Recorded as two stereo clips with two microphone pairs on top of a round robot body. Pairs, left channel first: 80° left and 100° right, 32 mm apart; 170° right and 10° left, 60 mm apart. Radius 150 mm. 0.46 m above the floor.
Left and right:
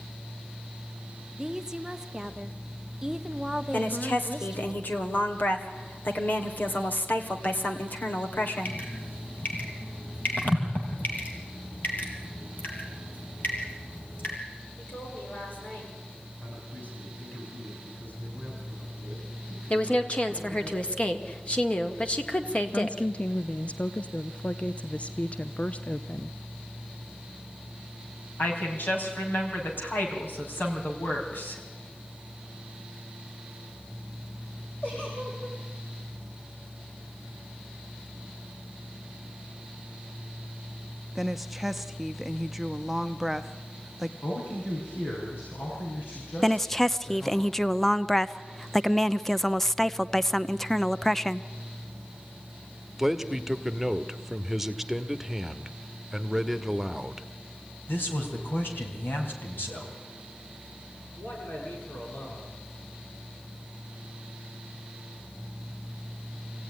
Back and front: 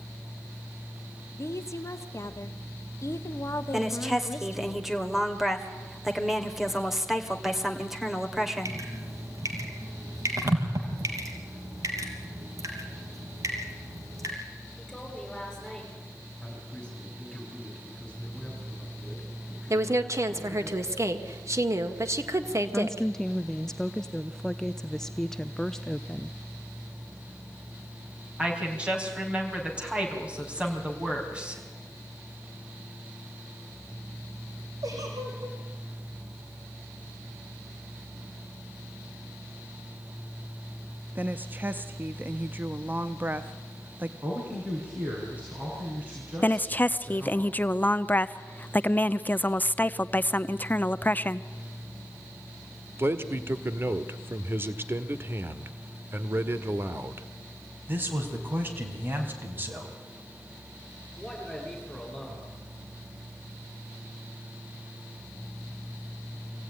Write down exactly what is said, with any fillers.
These you must gather, even while they. Then his chest heaved and he drew a long breath, like a man who feels almost stifled by some internal oppression. There was no chance for her to escape, she knew, but she could save Dick. Constantine Levine spoke as though the floodgates of his speech had burst open. I can just remember the titles of some of the works. Then his chest heaved and he drew a long breath, like all we can do here is to offer you suggestions. Then his chest heaved and he drew a long breath, like a man who feels almost stifled by some internal oppression. Fledgeby took a note from his extended hand and read it aloud. This was the question he asked himself. Why did I leave her alone?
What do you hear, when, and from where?
1.3 s a woman speaking: 165° right, 1.2 m
3.7 s a woman speaking: 100° left, 2 m
8.7 s dripping: 45° left, 3.5 m
14.8 s a woman speaking: 105° left, 9 m
16.4 s a man speaking: 115° left, 7.5 m
19.7 s a woman speaking: 35° left, 1.9 m
22.7 s a woman speaking: 110° left, 0.9 m
28.4 s a woman speaking: 85° left, 4.5 m
34.8 s a giggle: 35° left, 5.5 m
41.1 s a woman speaking: 15° right, 0.9 m
44.2 s a man speaking: 75° left, 5.5 m
46.4 s a woman speaking: 155° left, 0.8 m
53.0 s a man speaking: 20° right, 1.4 m
57.9 s a man speaking: 70° left, 4 m
61.2 s a man speaking: 105° left, 8.5 m